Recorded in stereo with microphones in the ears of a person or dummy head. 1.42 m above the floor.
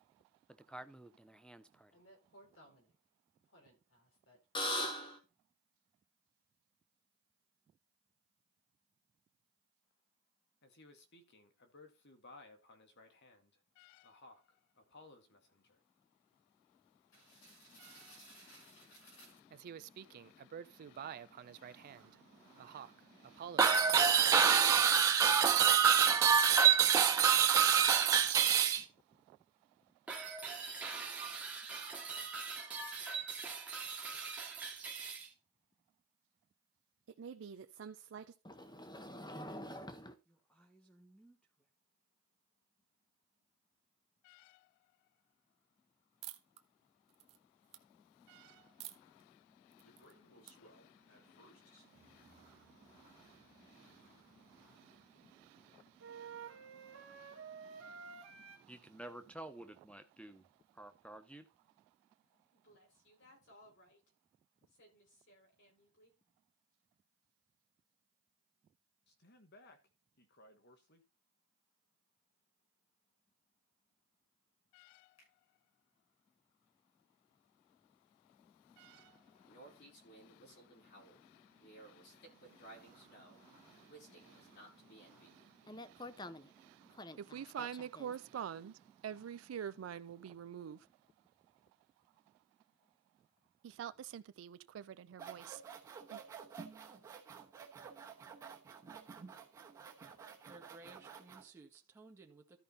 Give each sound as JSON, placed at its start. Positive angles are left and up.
{"t": 0.5, "sound": "a man speaking", "side_deg": 5, "distance_m": 0.5}
{"t": 1.9, "sound": "a woman speaking", "side_deg": 80, "distance_m": 4.0}
{"t": 4.5, "sound": "a buzzer", "side_deg": 30, "distance_m": 2.0}
{"t": 10.6, "sound": "a man speaking", "side_deg": 65, "distance_m": 1.9}
{"t": 17.1, "sound": "dishes clattering", "side_deg": 85, "distance_m": 10.0}
{"t": 19.5, "sound": "a man speaking", "side_deg": -55, "distance_m": 0.8}
{"t": 23.6, "sound": "breaking glass", "side_deg": -20, "distance_m": 1.0}
{"t": 30.1, "sound": "breaking glass", "side_deg": -10, "distance_m": 1.9}
{"t": 37.1, "sound": "a woman speaking", "side_deg": -70, "distance_m": 0.9}
{"t": 38.5, "sound": "a sliding door", "side_deg": 25, "distance_m": 0.8}
{"t": 40.2, "sound": "a woman speaking", "side_deg": 5, "distance_m": 1.7}
{"t": 46.2, "sound": "a camera shutter", "side_deg": -45, "distance_m": 0.7}
{"t": 49.8, "sound": "a man speaking", "side_deg": 90, "distance_m": 6.0}
{"t": 51.9, "sound": "an explosion", "side_deg": -10, "distance_m": 1.4}
{"t": 56.0, "sound": "a flute", "side_deg": -70, "distance_m": 1.7}
{"t": 58.7, "sound": "a man speaking", "side_deg": 10, "distance_m": 1.0}
{"t": 62.5, "sound": "a woman speaking", "side_deg": 70, "distance_m": 5.0}
{"t": 69.1, "sound": "a man speaking", "side_deg": 60, "distance_m": 1.4}
{"t": 75.2, "sound": "a finger snap", "side_deg": 85, "distance_m": 6.5}
{"t": 79.5, "sound": "a man speaking", "side_deg": 65, "distance_m": 4.5}
{"t": 85.7, "sound": "a woman speaking", "side_deg": 20, "distance_m": 0.8}
{"t": 87.2, "sound": "a woman speaking", "side_deg": -85, "distance_m": 0.6}
{"t": 93.6, "sound": "a woman speaking", "side_deg": -75, "distance_m": 0.6}
{"t": 95.2, "sound": "scissors", "side_deg": -15, "distance_m": 1.0}
{"t": 100.5, "sound": "a woman speaking", "side_deg": -15, "distance_m": 1.7}